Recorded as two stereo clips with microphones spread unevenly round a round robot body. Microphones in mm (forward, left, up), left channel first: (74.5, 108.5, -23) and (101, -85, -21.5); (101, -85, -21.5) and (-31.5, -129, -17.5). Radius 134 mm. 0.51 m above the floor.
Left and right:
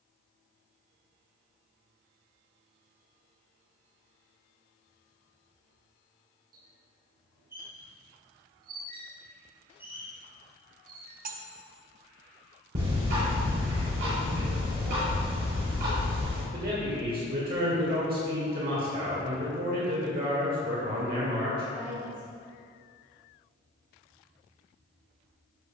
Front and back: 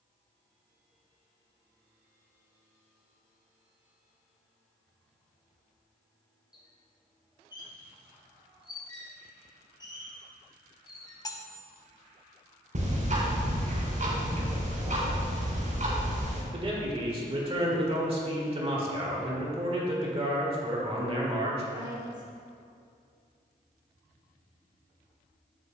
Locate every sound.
6.5 s a squeak: 40° right, 2.5 m
11.2 s cutlery clinking: 45° right, 0.7 m
12.8 s ticking: 135° right, 3 m
16.5 s a man speaking: 125° right, 1.9 m
21.7 s a woman speaking: 120° right, 1.6 m